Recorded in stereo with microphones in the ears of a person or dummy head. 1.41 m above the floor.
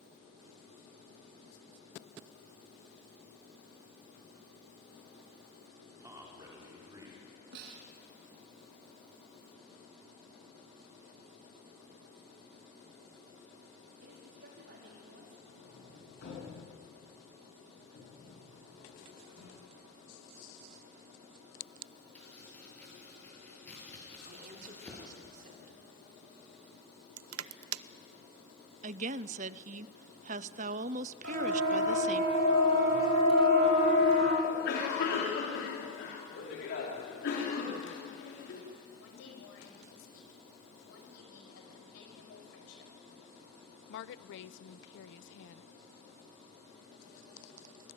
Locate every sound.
6.0 s a man speaking: 15° right (ahead or behind), 4.5 m; by 7.3 s 20° right (ahead or behind), 5.5 m
7.5 s a snare drum: 65° right (ahead or behind), 3 m
14.0 s a woman speaking: 65° right (ahead or behind), 2.5 m
15.5 s a sliding door: 65° left (ahead or behind), 9.5 m
22.1 s chopping: 5° left (ahead or behind), 5 m
24.2 s a woman speaking: 45° right (ahead or behind), 4.5 m
27.2 s crushing: 75° right (ahead or behind), 0.7 m
28.8 s a woman speaking: 35° right (ahead or behind), 0.5 m
31.2 s a siren: 80° right, 7.5 m; by 34.3 s 85° right, 9.5 m
34.4 s a cough: 60° left (ahead or behind), 3 m
39.0 s a woman speaking: 80° left, 6 m
43.9 s a woman speaking: 65° left (ahead or behind), 0.7 m